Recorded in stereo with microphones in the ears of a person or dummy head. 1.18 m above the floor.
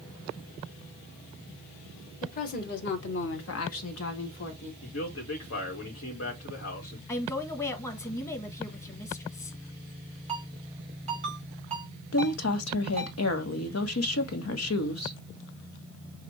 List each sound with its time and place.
2.2 s a woman speaking: 45° left (ahead or behind), 1.8 m; by 4.7 s 55° left (ahead or behind), 1.4 m
4.8 s a man speaking: 70° left (ahead or behind), 1.7 m
7.1 s a woman speaking: 20° left (ahead or behind), 1.1 m
10.3 s a ringtone: 35° right (ahead or behind), 3 m
12.1 s a woman speaking: 75° left (ahead or behind), 1.3 m